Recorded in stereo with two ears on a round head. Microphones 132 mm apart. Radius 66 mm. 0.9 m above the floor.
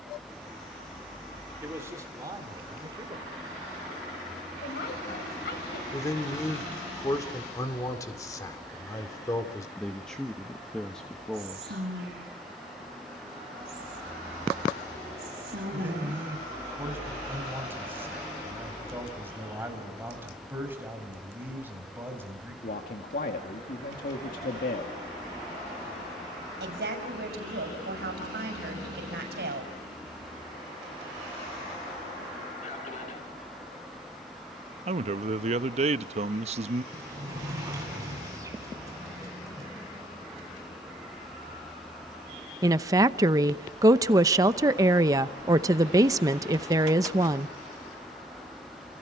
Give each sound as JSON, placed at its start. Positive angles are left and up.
{"t": 1.6, "sound": "a man speaking", "side_deg": -15, "distance_m": 2.5}
{"t": 4.6, "sound": "a woman speaking", "side_deg": 75, "distance_m": 5.0}
{"t": 5.9, "sound": "a man speaking", "side_deg": 25, "distance_m": 2.5}
{"t": 9.8, "sound": "a man speaking", "side_deg": 5, "distance_m": 1.3}
{"t": 11.3, "sound": "whispering", "side_deg": -70, "distance_m": 6.5}
{"t": 15.7, "sound": "a man speaking", "side_deg": -15, "distance_m": 4.5}
{"t": 22.6, "sound": "a man speaking", "side_deg": 60, "distance_m": 2.0}
{"t": 26.6, "sound": "a woman speaking", "side_deg": -80, "distance_m": 6.0}
{"t": 32.6, "sound": "a man speaking", "side_deg": 50, "distance_m": 8.5}
{"t": 34.9, "sound": "a man speaking", "side_deg": -45, "distance_m": 0.7}
{"t": 36.9, "sound": "a sliding door", "side_deg": -20, "distance_m": 3.5}
{"t": 42.6, "sound": "a woman speaking", "side_deg": -25, "distance_m": 0.8}